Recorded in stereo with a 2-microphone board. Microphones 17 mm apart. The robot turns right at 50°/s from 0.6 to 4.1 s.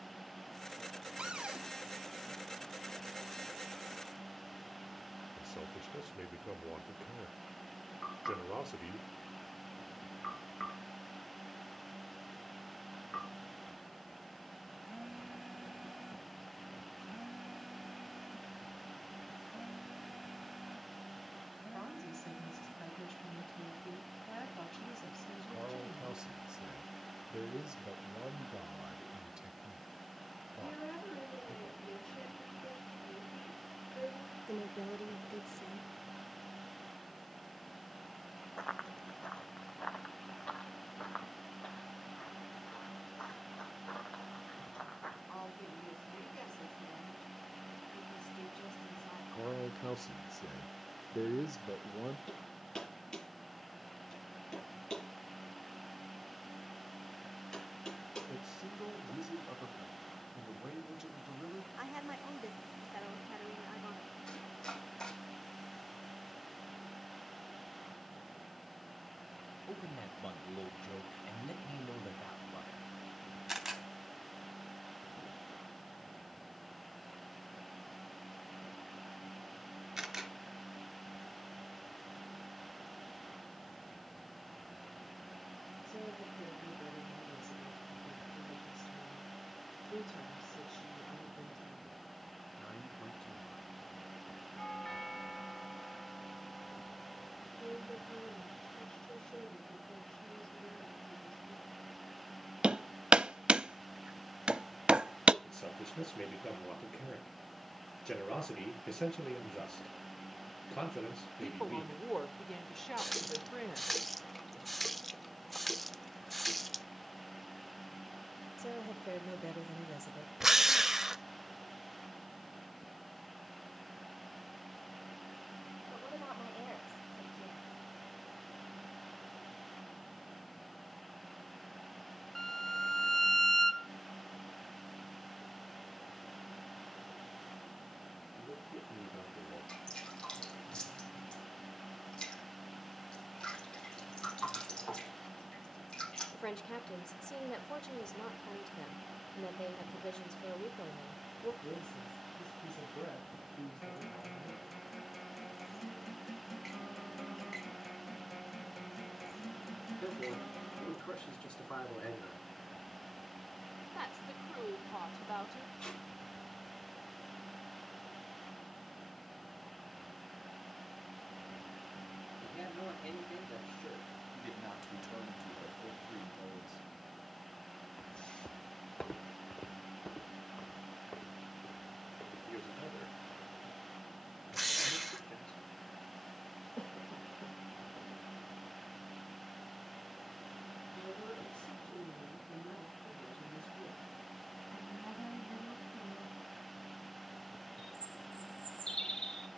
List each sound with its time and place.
1.2 s a cupboard door: 80° right, 0.8 m; by 1.6 s 70° right (ahead or behind), 0.8 m
5.4 s a man speaking: 15° right (ahead or behind), 1.1 m
8.0 s knocking: 70° left (ahead or behind), 7 m
14.8 s a phone buzzing: centre (ahead or behind), 2.0 m
21.7 s a woman speaking: 15° left (ahead or behind), 3.5 m
25.5 s a man speaking: 45° right (ahead or behind), 1.6 m
30.6 s a woman speaking: 40° left (ahead or behind), 10 m
34.5 s a woman speaking: 15° left (ahead or behind), 0.9 m
38.6 s running footsteps: 25° left (ahead or behind), 1.0 m; by 45.2 s 50° left (ahead or behind), 8.5 m
45.3 s a woman speaking: 50° left (ahead or behind), 4 m
49.3 s a man speaking: 5° left (ahead or behind), 0.9 m
52.3 s hammering: 45° left (ahead or behind), 9 m
58.3 s a man speaking: 25° right (ahead or behind), 2.5 m
61.8 s a woman speaking: 25° right (ahead or behind), 0.8 m
64.3 s chopping: 50° left (ahead or behind), 5 m
69.7 s a man speaking: 35° left (ahead or behind), 1.6 m
73.5 s a camera shutter: 15° right (ahead or behind), 3 m
80.0 s a camera shutter: 15° right (ahead or behind), 3 m
85.8 s a woman speaking: 15° left (ahead or behind), 5.5 m
92.6 s a man speaking: 50° left (ahead or behind), 1.7 m
94.6 s a doorbell: 30° left (ahead or behind), 1.9 m
97.4 s a woman speaking: 45° left (ahead or behind), 6 m
102.6 s hammering: 90° right, 0.6 m
105.4 s a man speaking: 35° left (ahead or behind), 6 m
111.4 s a woman speaking: 15° left (ahead or behind), 1.2 m
113.0 s a running tap: 5° left (ahead or behind), 0.6 m
118.6 s a woman speaking: 10° left (ahead or behind), 1.1 m
120.4 s a drill: 30° right (ahead or behind), 0.5 m
125.9 s a woman speaking: centre (ahead or behind), 2 m
132.3 s a violin: 15° left (ahead or behind), 0.9 m
138.4 s a man speaking: 45° left (ahead or behind), 6 m
139.7 s dripping: 55° left (ahead or behind), 6 m
146.3 s a woman speaking: 40° left (ahead or behind), 1.4 m
151.6 s a man speaking: 55° left (ahead or behind), 3 m
153.8 s a guitar: 5° left (ahead or behind), 1.7 m
160.0 s a man speaking: 75° left (ahead or behind), 5.5 m
163.9 s a woman speaking: 5° left (ahead or behind), 1.1 m
165.8 s tape being pulled: 55° left (ahead or behind), 7 m
172.4 s a man speaking: 80° left, 6.5 m
174.3 s a man speaking: 5° right (ahead or behind), 3 m
178.0 s footsteps: 70° left (ahead or behind), 1.4 m; by 182.4 s 50° left (ahead or behind), 4.5 m
182.5 s a man speaking: 75° left (ahead or behind), 8 m
184.5 s a drill: centre (ahead or behind), 1.5 m
186.8 s a cough: 70° left (ahead or behind), 6 m
190.9 s a woman speaking: 80° left, 7 m
194.7 s a woman speaking: 35° left (ahead or behind), 3.5 m
197.8 s a bird: 80° left, 3 m